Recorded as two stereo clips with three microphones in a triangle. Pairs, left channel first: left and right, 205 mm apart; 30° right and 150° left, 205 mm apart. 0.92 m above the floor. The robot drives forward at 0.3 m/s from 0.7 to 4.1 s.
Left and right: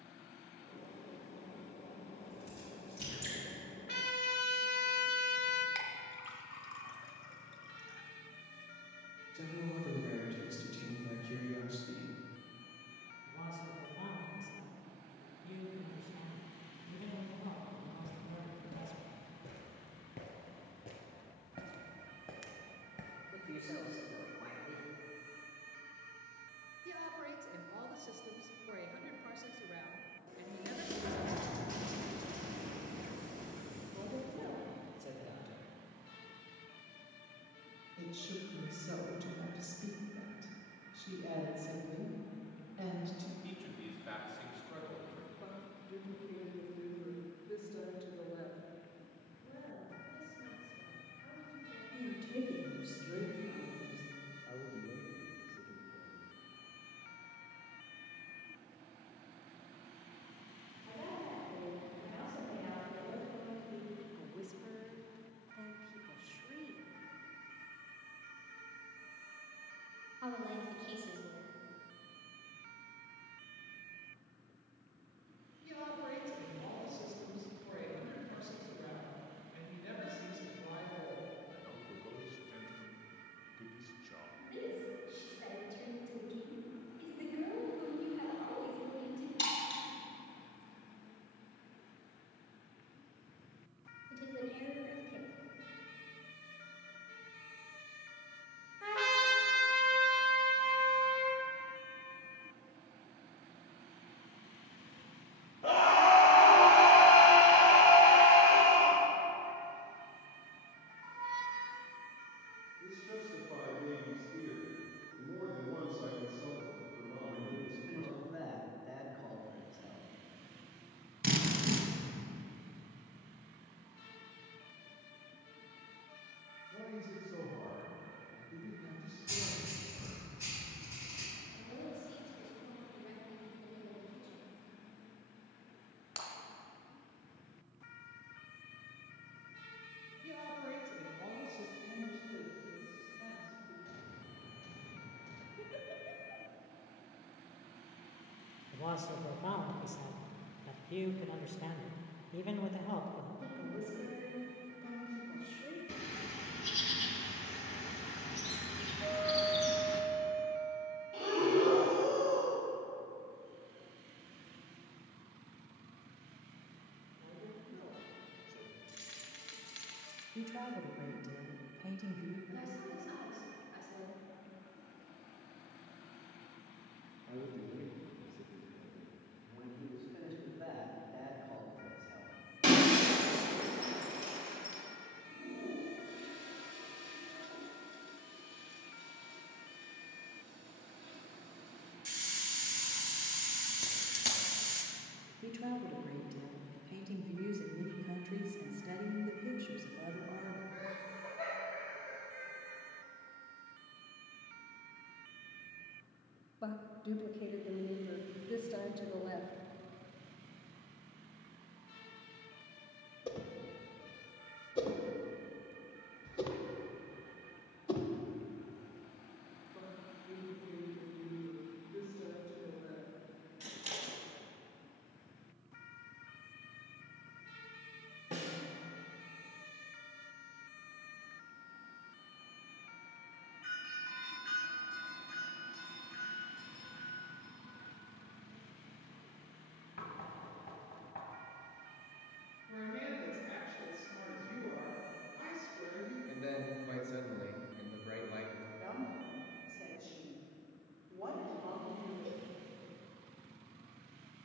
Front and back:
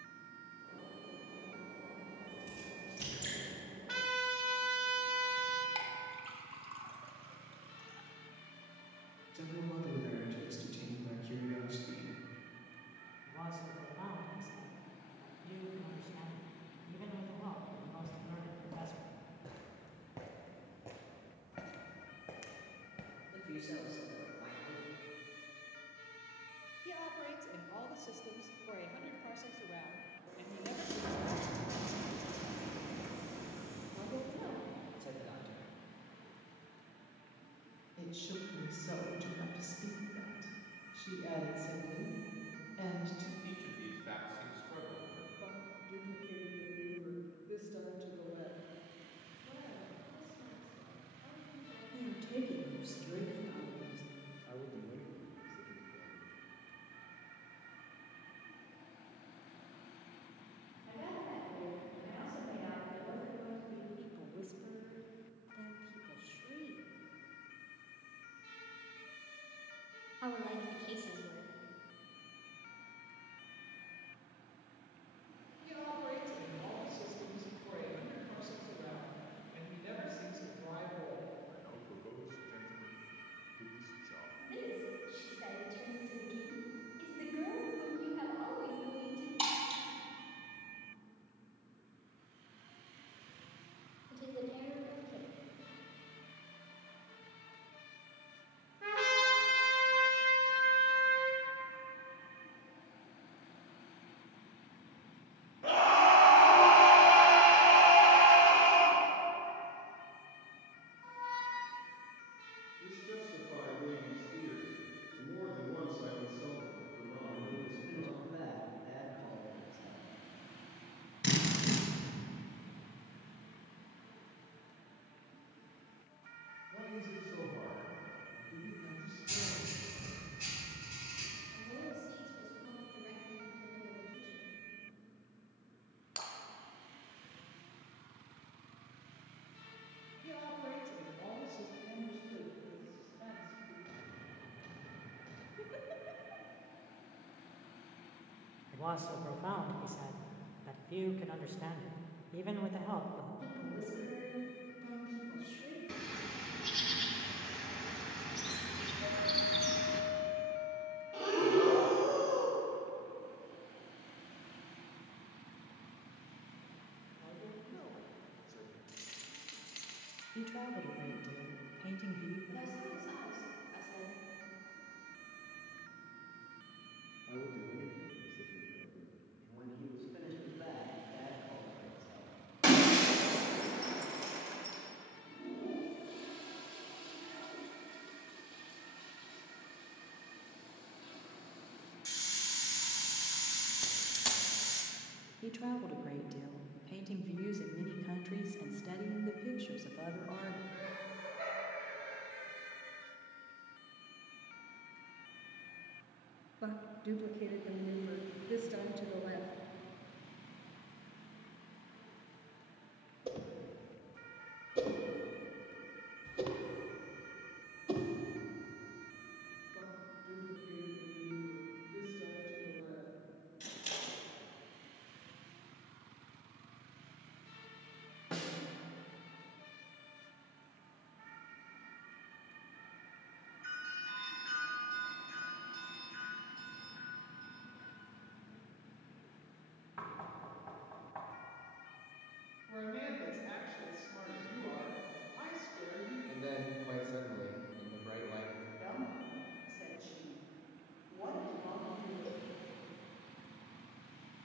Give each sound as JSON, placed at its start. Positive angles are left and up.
{"t": 2.2, "sound": "a crack", "azimuth_deg": 120, "distance_m": 2.0}
{"t": 3.9, "sound": "a trumpet", "azimuth_deg": 60, "distance_m": 0.8}
{"t": 5.8, "sound": "a clink", "azimuth_deg": 90, "distance_m": 0.7}
{"t": 9.3, "sound": "a man speaking", "azimuth_deg": 140, "distance_m": 1.9}
{"t": 13.3, "sound": "a man speaking", "azimuth_deg": 70, "distance_m": 1.2}
{"t": 18.0, "sound": "footsteps", "azimuth_deg": 85, "distance_m": 2.5}
{"t": 23.3, "sound": "a man speaking", "azimuth_deg": 170, "distance_m": 1.6}
{"t": 26.9, "sound": "a woman speaking", "azimuth_deg": -85, "distance_m": 0.6}
{"t": 30.3, "sound": "an explosion", "azimuth_deg": -135, "distance_m": 0.9}
{"t": 33.9, "sound": "a man speaking", "azimuth_deg": -145, "distance_m": 1.3}
{"t": 38.0, "sound": "a woman speaking", "azimuth_deg": -80, "distance_m": 1.0}
{"t": 43.4, "sound": "a man speaking", "azimuth_deg": 180, "distance_m": 1.5}
{"t": 45.4, "sound": "a woman speaking", "azimuth_deg": 135, "distance_m": 1.0}
{"t": 49.4, "sound": "a woman speaking", "azimuth_deg": 110, "distance_m": 1.3}
{"t": 51.9, "sound": "a woman speaking", "azimuth_deg": -150, "distance_m": 1.6}
{"t": 54.5, "sound": "a man speaking", "azimuth_deg": 50, "distance_m": 0.6}
{"t": 60.9, "sound": "a woman speaking", "azimuth_deg": 165, "distance_m": 2.5}
{"t": 64.0, "sound": "a woman speaking", "azimuth_deg": -175, "distance_m": 0.6}
{"t": 70.2, "sound": "a woman speaking", "azimuth_deg": -150, "distance_m": 1.2}
{"t": 75.6, "sound": "a woman speaking", "azimuth_deg": 105, "distance_m": 1.9}
{"t": 81.5, "sound": "a man speaking", "azimuth_deg": 5, "distance_m": 0.6}
{"t": 84.4, "sound": "a woman speaking", "azimuth_deg": 105, "distance_m": 2.5}
{"t": 89.4, "sound": "breaking glass", "azimuth_deg": 90, "distance_m": 2.0}
{"t": 94.1, "sound": "a woman speaking", "azimuth_deg": 85, "distance_m": 1.1}
{"t": 98.8, "sound": "a trumpet", "azimuth_deg": 180, "distance_m": 1.7}
{"t": 105.6, "sound": "a scream", "azimuth_deg": 145, "distance_m": 2.0}
{"t": 111.0, "sound": "a squeak", "azimuth_deg": -145, "distance_m": 0.5}
{"t": 112.8, "sound": "a man speaking", "azimuth_deg": -175, "distance_m": 1.8}
{"t": 117.1, "sound": "a man speaking", "azimuth_deg": 180, "distance_m": 1.9}
{"t": 121.2, "sound": "a drill", "azimuth_deg": -50, "distance_m": 0.7}
{"t": 126.7, "sound": "a man speaking", "azimuth_deg": 140, "distance_m": 2.0}
{"t": 129.3, "sound": "writing", "azimuth_deg": -165, "distance_m": 2.0}
{"t": 131.5, "sound": "a woman speaking", "azimuth_deg": 130, "distance_m": 2.0}
{"t": 136.2, "sound": "breaking glass", "azimuth_deg": -70, "distance_m": 1.3}
{"t": 140.2, "sound": "a woman speaking", "azimuth_deg": -55, "distance_m": 0.9}
{"t": 141.8, "sound": "a woman speaking", "azimuth_deg": 135, "distance_m": 1.5}
{"t": 143.8, "sound": "an explosion", "azimuth_deg": 70, "distance_m": 0.8}
{"t": 145.6, "sound": "a giggle", "azimuth_deg": 55, "distance_m": 0.7}
{"t": 148.7, "sound": "a man speaking", "azimuth_deg": 80, "distance_m": 0.5}
{"t": 153.4, "sound": "a woman speaking", "azimuth_deg": 170, "distance_m": 1.8}
{"t": 155.9, "sound": "a bird", "azimuth_deg": 55, "distance_m": 0.9}
{"t": 159.0, "sound": "a guitar", "azimuth_deg": 155, "distance_m": 1.2}
{"t": 161.1, "sound": "breathing", "azimuth_deg": -135, "distance_m": 1.7}
{"t": 167.2, "sound": "a man speaking", "azimuth_deg": -100, "distance_m": 0.9}
{"t": 168.9, "sound": "keys jangling", "azimuth_deg": -75, "distance_m": 0.8}
{"t": 170.3, "sound": "a woman speaking", "azimuth_deg": -30, "distance_m": 0.7}
{"t": 172.5, "sound": "a woman speaking", "azimuth_deg": -75, "distance_m": 1.1}
{"t": 177.3, "sound": "a man speaking", "azimuth_deg": -60, "distance_m": 0.7}
{"t": 179.4, "sound": "a man speaking", "azimuth_deg": -150, "distance_m": 2.0}
{"t": 182.6, "sound": "breaking glass", "azimuth_deg": -135, "distance_m": 1.7}
{"t": 185.3, "sound": "a toilet flushing", "azimuth_deg": -95, "distance_m": 1.0}
{"t": 192.1, "sound": "a hiss", "azimuth_deg": -95, "distance_m": 0.8}
{"t": 193.8, "sound": "a dropped coin", "azimuth_deg": 55, "distance_m": 0.7}
{"t": 195.4, "sound": "a woman speaking", "azimuth_deg": -120, "distance_m": 0.7}
{"t": 200.7, "sound": "laughter", "azimuth_deg": 145, "distance_m": 1.2}
{"t": 206.6, "sound": "a woman speaking", "azimuth_deg": 150, "distance_m": 0.6}
{"t": 213.3, "sound": "a whoosh", "azimuth_deg": 125, "distance_m": 0.7}
{"t": 219.7, "sound": "a woman speaking", "azimuth_deg": -165, "distance_m": 2.5}
{"t": 223.6, "sound": "scissors", "azimuth_deg": -55, "distance_m": 0.9}
{"t": 228.3, "sound": "a snare drum", "azimuth_deg": -115, "distance_m": 0.8}
{"t": 233.6, "sound": "a doorbell", "azimuth_deg": -175, "distance_m": 2.5}
{"t": 240.0, "sound": "knocking", "azimuth_deg": 75, "distance_m": 1.0}
{"t": 242.7, "sound": "a woman speaking", "azimuth_deg": 90, "distance_m": 2.0}
{"t": 246.3, "sound": "a man speaking", "azimuth_deg": 90, "distance_m": 1.0}
{"t": 248.8, "sound": "a woman speaking", "azimuth_deg": -160, "distance_m": 2.0}
{"t": 252.2, "sound": "a cowbell", "azimuth_deg": -110, "distance_m": 1.2}